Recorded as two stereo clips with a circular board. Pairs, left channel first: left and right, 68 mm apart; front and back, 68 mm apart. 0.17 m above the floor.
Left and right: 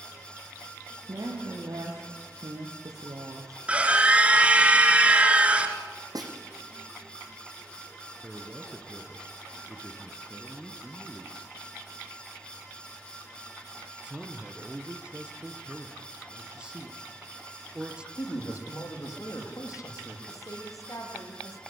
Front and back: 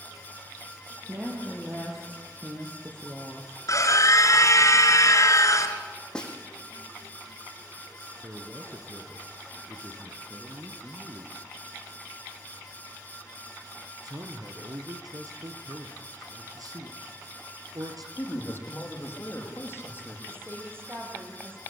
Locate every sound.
1.1 s a woman speaking: 120° right, 5.5 m; by 3.6 s 115° right, 4 m
3.7 s a scream: 25° right, 2.5 m
6.2 s a snare drum: 80° right, 4 m
8.2 s a man speaking: 170° left, 2.5 m
14.0 s a man speaking: 165° right, 2.5 m
18.1 s a man speaking: 60° left, 7 m
20.3 s a woman speaking: 125° left, 7 m